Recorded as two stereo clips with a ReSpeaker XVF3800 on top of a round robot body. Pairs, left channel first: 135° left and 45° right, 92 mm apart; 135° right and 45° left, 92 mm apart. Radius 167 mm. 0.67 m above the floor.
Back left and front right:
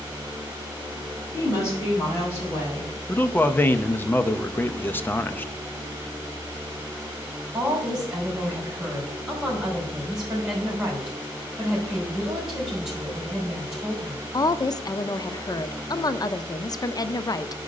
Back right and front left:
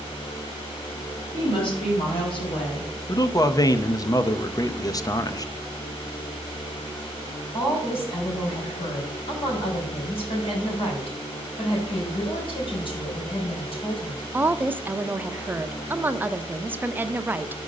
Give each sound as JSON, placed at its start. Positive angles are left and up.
{"t": 1.3, "sound": "a woman speaking", "azimuth_deg": -160, "distance_m": 4.0}
{"t": 3.1, "sound": "a man speaking", "azimuth_deg": -165, "distance_m": 0.8}
{"t": 7.5, "sound": "a woman speaking", "azimuth_deg": -130, "distance_m": 4.5}
{"t": 14.3, "sound": "a woman speaking", "azimuth_deg": 105, "distance_m": 0.7}